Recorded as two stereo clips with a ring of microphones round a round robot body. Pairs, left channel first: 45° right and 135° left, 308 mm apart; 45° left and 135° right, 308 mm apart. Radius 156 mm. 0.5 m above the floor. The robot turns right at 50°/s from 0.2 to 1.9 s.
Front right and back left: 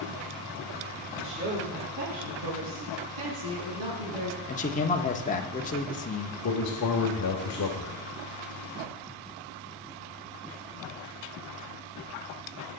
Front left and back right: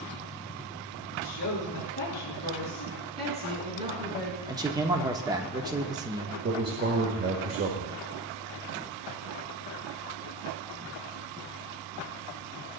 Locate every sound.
1.1 s a woman speaking: 60° left, 4.5 m; by 2.9 s 100° left, 4.5 m
3.0 s a man speaking: 155° left, 5.5 m
4.5 s a man speaking: 70° right, 1.0 m
6.4 s a man speaking: 75° right, 1.5 m